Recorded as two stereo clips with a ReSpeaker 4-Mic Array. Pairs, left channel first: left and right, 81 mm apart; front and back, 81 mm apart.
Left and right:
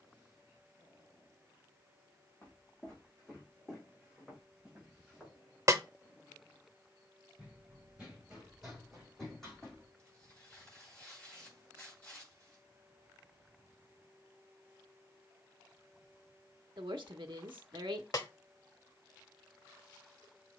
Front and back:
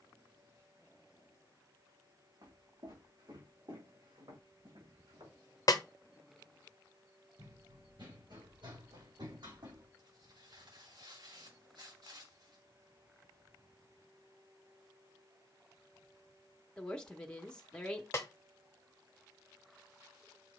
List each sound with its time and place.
2.4 s footsteps: 165° left, 3.5 m; by 5.3 s 175° right, 6 m
5.7 s a snare drum: 40° right, 0.6 m
7.4 s running footsteps: 170° right, 4.5 m; by 9.9 s 170° left, 4.5 m
10.0 s tearing paper: 165° left, 4.5 m
16.8 s a woman speaking: 80° right, 0.9 m
18.1 s a snare drum: 50° left, 0.9 m